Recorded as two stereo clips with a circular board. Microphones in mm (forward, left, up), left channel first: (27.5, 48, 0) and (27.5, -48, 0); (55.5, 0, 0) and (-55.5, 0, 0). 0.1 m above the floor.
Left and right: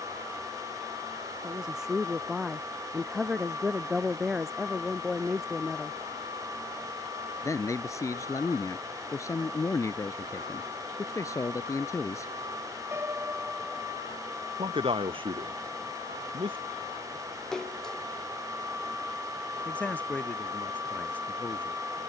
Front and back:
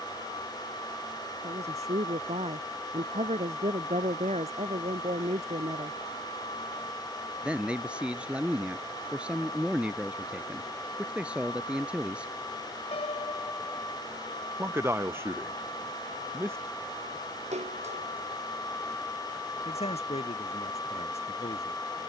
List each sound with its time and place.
1.4 s a woman speaking: 175° right
7.4 s a man speaking: 105° left
12.9 s a piano: 25° right
14.6 s a man speaking: 115° right
17.5 s a splash: 175° left
19.6 s a man speaking: 15° left